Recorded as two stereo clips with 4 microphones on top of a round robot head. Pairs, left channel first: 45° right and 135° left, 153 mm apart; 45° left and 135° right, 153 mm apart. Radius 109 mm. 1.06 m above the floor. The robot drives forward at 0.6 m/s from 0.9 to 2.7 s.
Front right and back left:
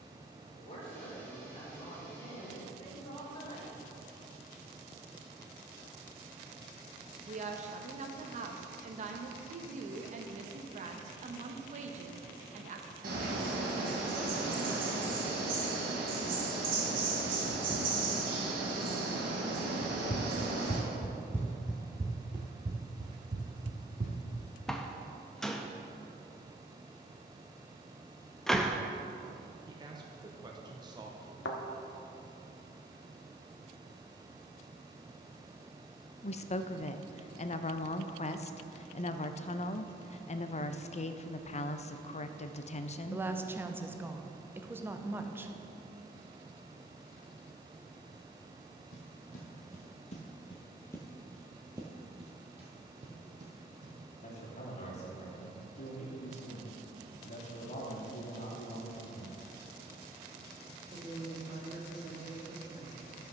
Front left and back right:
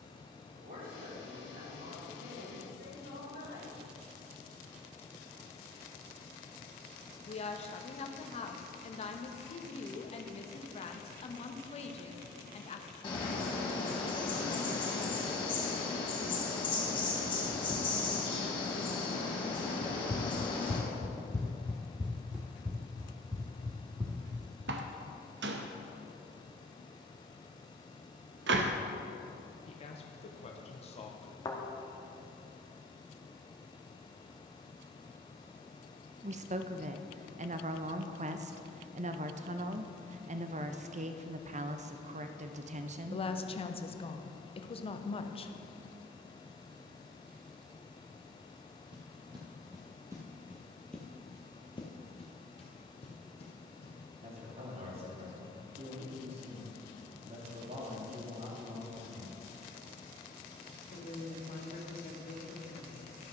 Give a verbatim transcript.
We are shutting up the house, and I'm leaving you and Missus Grant a month's wages, and after He asked the question softly. We spoke of it, and of our long quest, and of our tunnel, and of our escape from the palace of corrective detention. The last chance is gone. It was not much.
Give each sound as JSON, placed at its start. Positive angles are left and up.
{"t": 0.5, "sound": "a woman speaking", "azimuth_deg": -95, "distance_m": 4.0}
{"t": 7.3, "sound": "a woman speaking", "azimuth_deg": 95, "distance_m": 1.0}
{"t": 13.0, "sound": "a bird", "azimuth_deg": 100, "distance_m": 2.5}
{"t": 19.8, "sound": "running footsteps", "azimuth_deg": -10, "distance_m": 1.4}
{"t": 24.7, "sound": "a door slam", "azimuth_deg": -130, "distance_m": 0.6}
{"t": 29.7, "sound": "a man speaking", "azimuth_deg": 80, "distance_m": 1.0}
{"t": 31.4, "sound": "a thud", "azimuth_deg": -25, "distance_m": 0.9}
{"t": 36.2, "sound": "a woman speaking", "azimuth_deg": -90, "distance_m": 0.6}
{"t": 43.1, "sound": "a woman speaking", "azimuth_deg": 70, "distance_m": 0.8}
{"t": 48.9, "sound": "footsteps", "azimuth_deg": -75, "distance_m": 1.8}
{"t": 54.2, "sound": "a man speaking", "azimuth_deg": -85, "distance_m": 2.5}
{"t": 60.9, "sound": "a woman speaking", "azimuth_deg": 75, "distance_m": 2.0}